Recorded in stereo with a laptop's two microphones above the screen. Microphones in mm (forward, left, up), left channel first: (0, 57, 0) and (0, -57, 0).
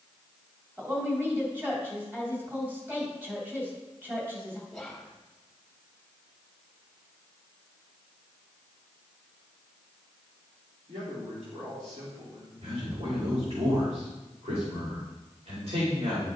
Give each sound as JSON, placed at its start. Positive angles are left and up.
{"t": 0.8, "sound": "a woman speaking", "side_deg": -20, "distance_m": 2.0}
{"t": 4.7, "sound": "whispering", "side_deg": 0, "distance_m": 1.3}
{"t": 10.9, "sound": "a man speaking", "side_deg": -70, "distance_m": 3.0}
{"t": 12.6, "sound": "a man speaking", "side_deg": -75, "distance_m": 4.0}